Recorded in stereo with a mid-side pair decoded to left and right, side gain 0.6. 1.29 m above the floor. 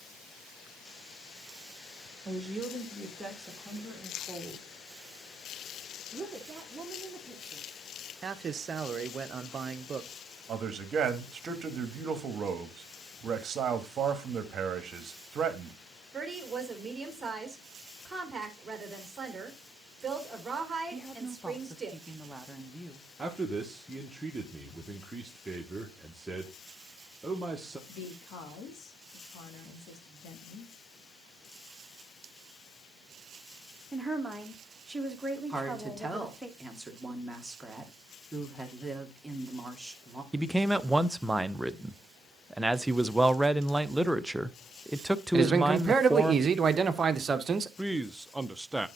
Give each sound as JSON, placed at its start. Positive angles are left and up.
{"t": 2.2, "sound": "a woman speaking", "azimuth_deg": -25, "distance_m": 2.0}
{"t": 6.1, "sound": "a woman speaking", "azimuth_deg": -10, "distance_m": 2.0}
{"t": 8.2, "sound": "a man speaking", "azimuth_deg": -35, "distance_m": 0.8}
{"t": 10.5, "sound": "a man speaking", "azimuth_deg": -40, "distance_m": 1.5}
{"t": 16.1, "sound": "a woman speaking", "azimuth_deg": -20, "distance_m": 2.5}
{"t": 20.9, "sound": "a woman speaking", "azimuth_deg": 0, "distance_m": 1.4}
{"t": 23.2, "sound": "a man speaking", "azimuth_deg": -10, "distance_m": 1.4}
{"t": 27.9, "sound": "a woman speaking", "azimuth_deg": 65, "distance_m": 2.0}
{"t": 33.9, "sound": "a woman speaking", "azimuth_deg": -5, "distance_m": 1.9}
{"t": 35.5, "sound": "a woman speaking", "azimuth_deg": -5, "distance_m": 2.0}
{"t": 40.3, "sound": "a man speaking", "azimuth_deg": -5, "distance_m": 0.6}
{"t": 45.3, "sound": "a man speaking", "azimuth_deg": -30, "distance_m": 0.9}
{"t": 47.8, "sound": "a man speaking", "azimuth_deg": -5, "distance_m": 0.6}